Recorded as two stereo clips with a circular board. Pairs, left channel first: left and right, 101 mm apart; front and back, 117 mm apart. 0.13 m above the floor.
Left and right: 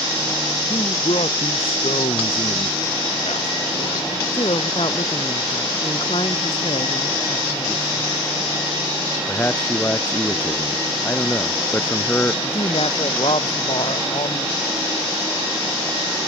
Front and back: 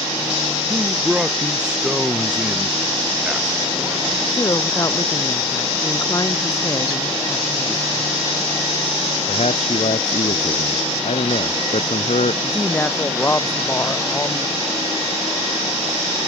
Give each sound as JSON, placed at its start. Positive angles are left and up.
{"t": 0.7, "sound": "a man speaking", "azimuth_deg": 95}
{"t": 4.3, "sound": "a woman speaking", "azimuth_deg": 60}
{"t": 9.3, "sound": "a man speaking", "azimuth_deg": 20}
{"t": 12.4, "sound": "a woman speaking", "azimuth_deg": 70}